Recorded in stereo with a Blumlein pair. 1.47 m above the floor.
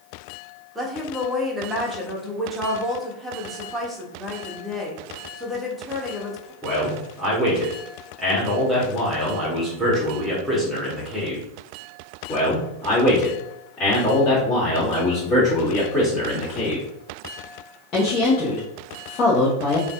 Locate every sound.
0.8 s a woman speaking: straight ahead, 1.3 m
6.6 s a man speaking: 5° right, 1.4 m
12.3 s a man speaking: 25° left, 1.9 m
17.9 s a woman speaking: 30° left, 1.0 m